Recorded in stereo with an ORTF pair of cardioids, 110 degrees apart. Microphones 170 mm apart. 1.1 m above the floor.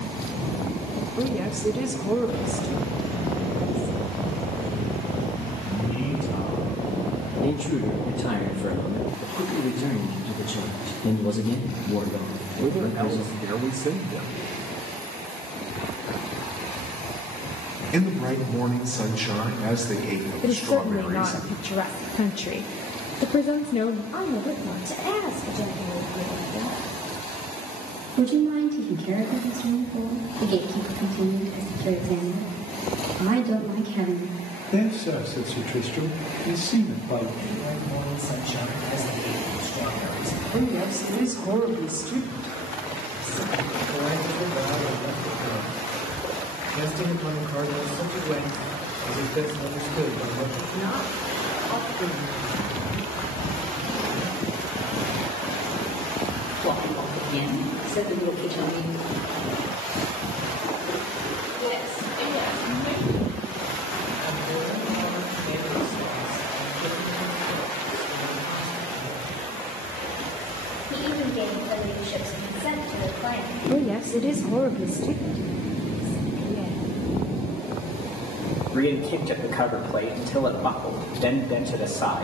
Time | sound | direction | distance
1.2 | a woman speaking | straight ahead | 1.4 m
5.7 | a man speaking | 50° left | 5 m
7.4 | a man speaking | 35° left | 1.6 m
12.6 | a man speaking | 25° right | 1.7 m
17.9 | a man speaking | 5° left | 2 m
20.4 | a woman speaking | 40° left | 0.5 m
24.1 | a woman speaking | 20° left | 1.0 m
28.2 | a woman speaking | 50° right | 2 m
34.7 | a man speaking | 45° left | 1.8 m
37.4 | a man speaking | 55° left | 4.5 m
40.5 | a woman speaking | 10° right | 2.5 m
43.8 | a man speaking | 10° right | 2.5 m
50.6 | a woman speaking | 5° left | 1.9 m
56.6 | a man speaking | 55° left | 4 m
61.5 | a woman speaking | 55° left | 4 m
64.2 | a woman speaking | 50° left | 4 m
70.9 | a woman speaking | 70° left | 3 m
73.7 | a woman speaking | 5° left | 0.5 m
78.7 | a man speaking | 25° left | 2 m